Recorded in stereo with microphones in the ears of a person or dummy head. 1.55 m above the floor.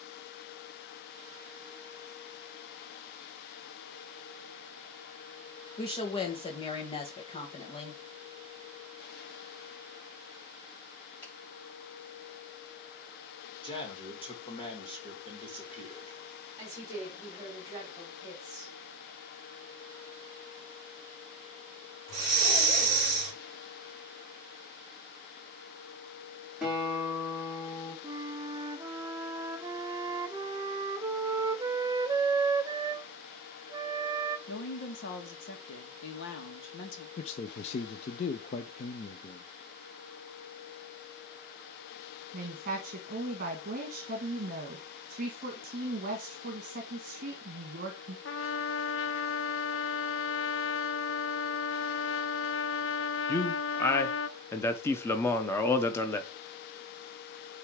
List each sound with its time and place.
5.8 s a woman speaking: 25° left (ahead or behind), 1.9 m
11.2 s a finger snap: 20° left (ahead or behind), 3 m
13.6 s a man speaking: 25° left (ahead or behind), 2.5 m
16.6 s a woman speaking: 20° right (ahead or behind), 4 m
22.1 s breathing: 10° left (ahead or behind), 3.5 m
26.6 s a guitar: 5° right (ahead or behind), 4 m
28.0 s a flute: 20° right (ahead or behind), 0.7 m
34.5 s a woman speaking: 60° left (ahead or behind), 1.8 m
37.2 s a man speaking: 40° left (ahead or behind), 0.6 m
42.3 s a woman speaking: 45° right (ahead or behind), 1.6 m
48.2 s a trumpet: 65° left (ahead or behind), 0.6 m
53.3 s a man speaking: 20° left (ahead or behind), 1.0 m